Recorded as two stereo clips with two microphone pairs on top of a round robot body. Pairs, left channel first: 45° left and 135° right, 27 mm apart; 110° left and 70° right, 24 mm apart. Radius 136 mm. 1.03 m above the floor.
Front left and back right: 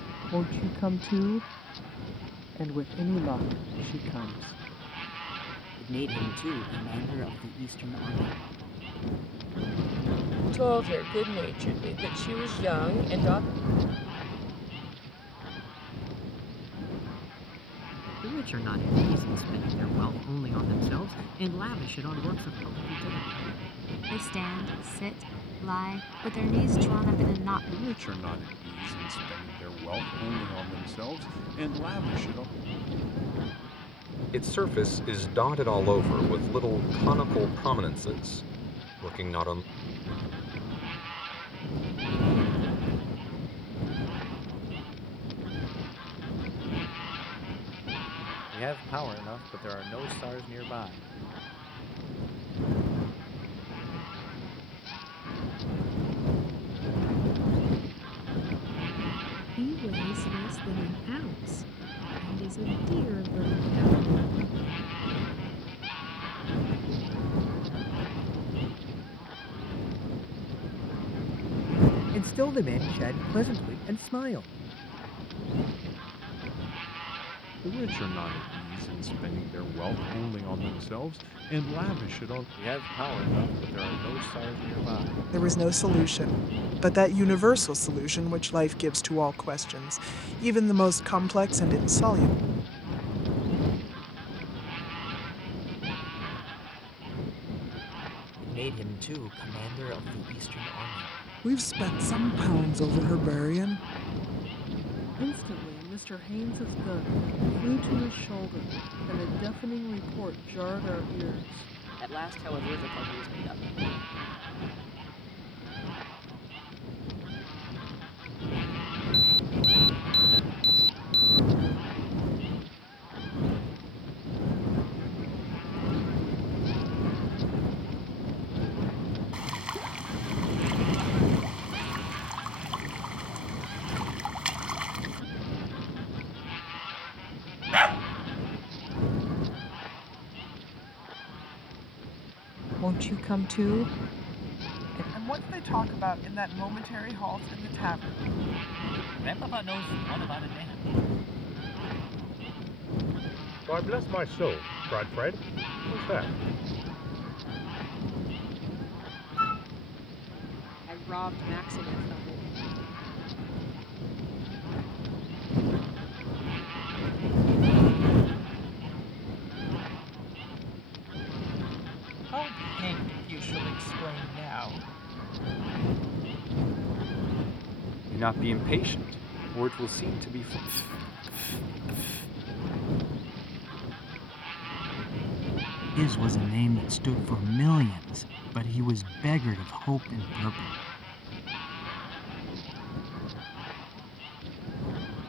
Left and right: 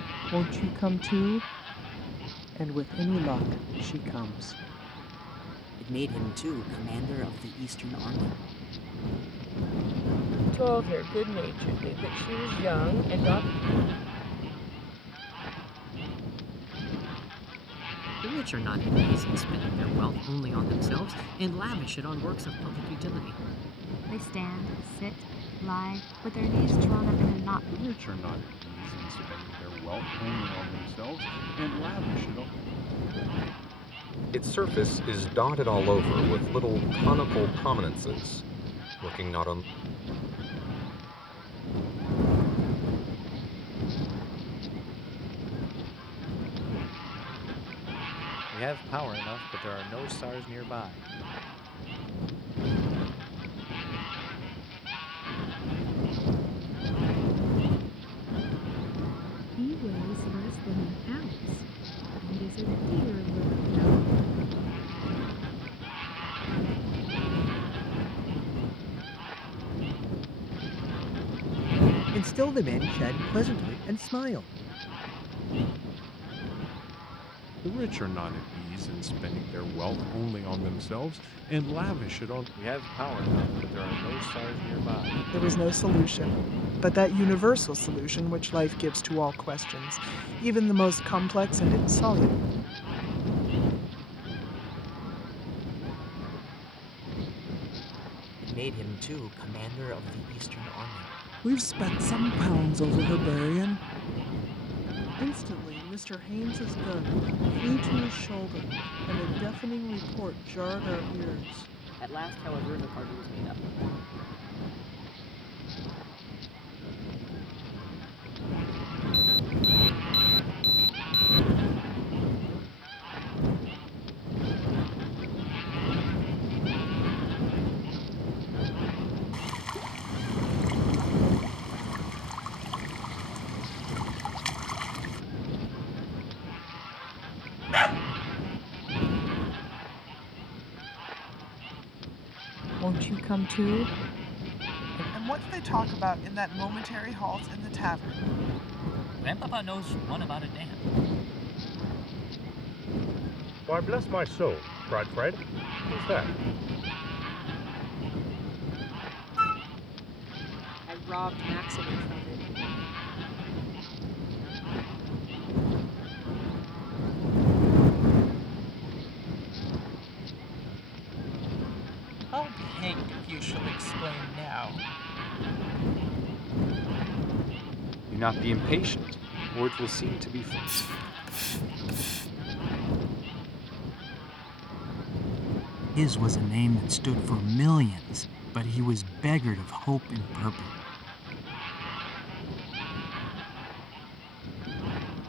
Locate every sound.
0.3 s a woman speaking: 40° left
5.8 s a man speaking: 15° left
10.4 s a woman speaking: 120° left
18.2 s a man speaking: 20° left
24.1 s a woman speaking: 155° left
27.7 s a man speaking: 150° left
34.3 s a man speaking: 90° left
48.5 s a man speaking: 55° left
59.6 s a woman speaking: 130° left
72.1 s a man speaking: 70° left
77.6 s a man speaking: 5° right
82.6 s a man speaking: 75° left
85.3 s a woman speaking: 145° left
98.4 s a man speaking: 80° left
101.4 s a woman speaking: 50° right
105.2 s a woman speaking: 65° left
112.0 s a man speaking: 115° left
119.1 s an alarm: 110° left
129.3 s a bird: 175° left
137.7 s a dog barking: straight behind
142.8 s a woman speaking: 105° left
145.1 s a woman speaking: 30° left
149.2 s a man speaking: 30° left
153.7 s a man speaking: 5° right
159.4 s a flute: 5° left
160.9 s a woman speaking: 5° right
172.3 s a woman speaking: straight ahead
178.1 s a man speaking: 70° left
180.7 s a splash: 40° left
186.0 s a man speaking: straight ahead